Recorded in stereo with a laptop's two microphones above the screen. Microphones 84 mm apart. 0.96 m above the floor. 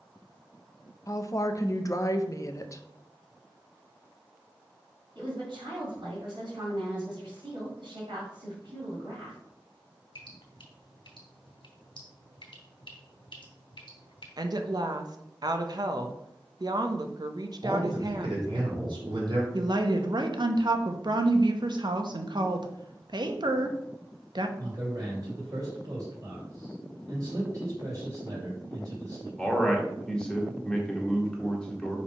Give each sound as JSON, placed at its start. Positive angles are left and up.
{"t": 1.1, "sound": "a woman speaking", "side_deg": 40, "distance_m": 0.7}
{"t": 5.2, "sound": "a woman speaking", "side_deg": -70, "distance_m": 2.5}
{"t": 10.2, "sound": "dripping", "side_deg": 70, "distance_m": 2.5}
{"t": 14.4, "sound": "a woman speaking", "side_deg": -50, "distance_m": 0.7}
{"t": 17.6, "sound": "a man speaking", "side_deg": -65, "distance_m": 3.0}
{"t": 19.5, "sound": "a woman speaking", "side_deg": -60, "distance_m": 0.9}
{"t": 24.6, "sound": "a man speaking", "side_deg": -40, "distance_m": 2.5}
{"t": 29.4, "sound": "a man speaking", "side_deg": 10, "distance_m": 2.0}